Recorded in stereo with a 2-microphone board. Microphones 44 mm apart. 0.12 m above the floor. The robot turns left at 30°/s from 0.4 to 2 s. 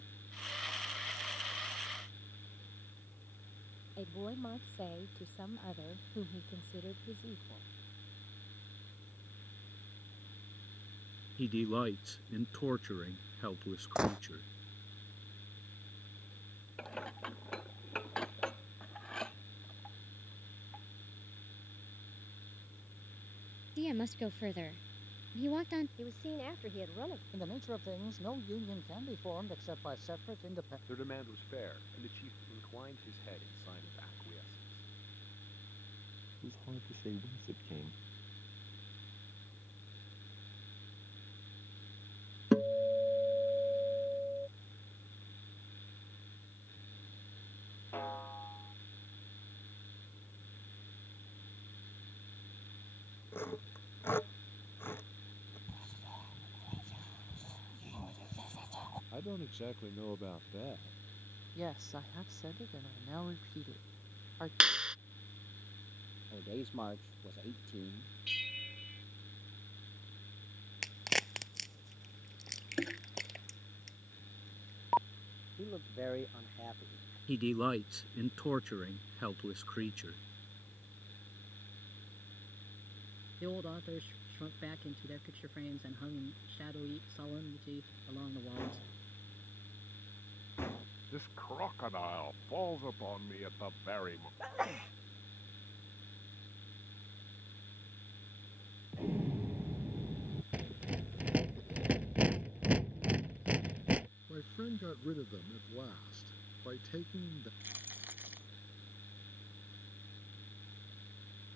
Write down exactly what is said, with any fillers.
A boy might say to some other whom he considered his equal, "He delights in torturing helpless creatures." Dia must go further. He walked on. He was seen after he had run. In the nature of things, no union can be formed except by separate, independent. Their demand was fair, and the chief inclined his head in sign of acquiescence. It was hard to say whence it came. I don't exactly know about that. Yes, I have said it, and I now repeat it. Our, Our day's march was eighteen. He looked very unhappy. He delights in torturing helpless creatures. The old authors shrunk back into their picture frames and hung in shadowy solemnity along the walls. This crocodile falls upon me at the very moment. My friend got rid of them at last by taking the...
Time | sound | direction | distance
4.0 | a woman speaking | 45° left (ahead or behind) | ?
11.4 | a man speaking | centre (ahead or behind) | ?
13.9 | a gunshot | 20° right (ahead or behind) | ?
16.8 | dishes clattering | 15° left (ahead or behind) | ?
23.8 | a woman speaking | 10° right (ahead or behind) | ?
26.0 | a woman speaking | 20° left (ahead or behind) | ?
27.3 | a man speaking | 5° left (ahead or behind) | ?
30.9 | a man speaking | 85° left | ?
36.4 | a man speaking | 55° right (ahead or behind) | ?
42.5 | a guitar | centre (ahead or behind) | ?
47.9 | a snare drum | 60° left (ahead or behind) | ?
53.3 | sawing | 60° left (ahead or behind) | ?
55.7 | whispering | 20° left (ahead or behind) | ?
59.1 | a man speaking | 5° left (ahead or behind) | ?
61.5 | a woman speaking | 10° right (ahead or behind) | ?
64.6 | a clap | 25° right (ahead or behind) | ?
66.3 | a man speaking | 10° left (ahead or behind) | ?
68.3 | a bell | centre (ahead or behind) | ?
70.8 | a crack | 5° left (ahead or behind) | ?
75.6 | a man speaking | centre (ahead or behind) | ?
77.3 | a man speaking | 15° right (ahead or behind) | ?
83.4 | a man speaking | 35° right (ahead or behind) | ?
88.6 | knocking | 70° left (ahead or behind) | ?
91.1 | a man speaking | 65° left (ahead or behind) | ?
94.4 | a sneeze | 20° right (ahead or behind) | ?
98.9 | an explosion | 55° right (ahead or behind) | ?
100.5 | a rattle | 35° right (ahead or behind) | ?
104.3 | a man speaking | 20° left (ahead or behind) | ?
107.6 | keys jangling | 50° right (ahead or behind) | ?